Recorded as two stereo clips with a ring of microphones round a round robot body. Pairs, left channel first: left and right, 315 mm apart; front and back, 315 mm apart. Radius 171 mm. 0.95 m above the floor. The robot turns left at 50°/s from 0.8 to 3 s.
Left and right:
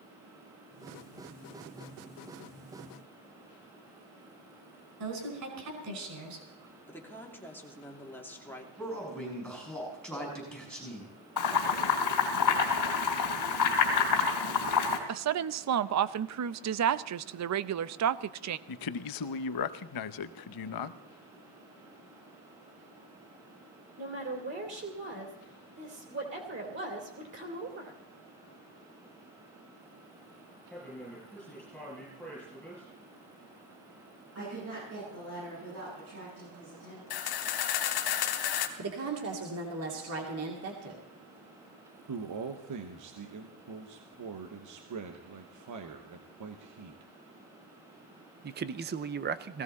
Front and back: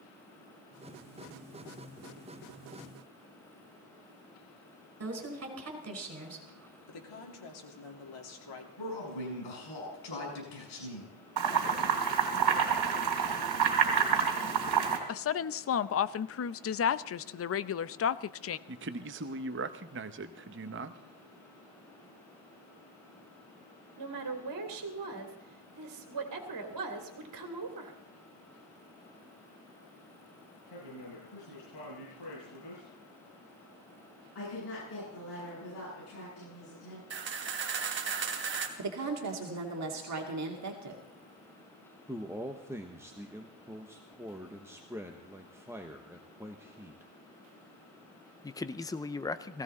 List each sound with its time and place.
5.0 s a woman speaking: 135° right, 4 m
6.9 s a woman speaking: 5° left, 2.5 m
8.8 s a man speaking: 5° left, 7 m
11.4 s boiling: 135° left, 2.5 m
15.1 s a woman speaking: 50° right, 0.7 m
18.7 s a man speaking: 120° left, 0.6 m
24.0 s a woman speaking: 150° right, 2.5 m
30.7 s a man speaking: straight ahead, 7.5 m
34.4 s a woman speaking: 45° right, 9.5 m
37.1 s a camera shutter: 120° left, 1.1 m
38.8 s a woman speaking: 140° right, 2.0 m
42.1 s a man speaking: 100° right, 1.0 m
48.4 s a man speaking: 70° right, 0.6 m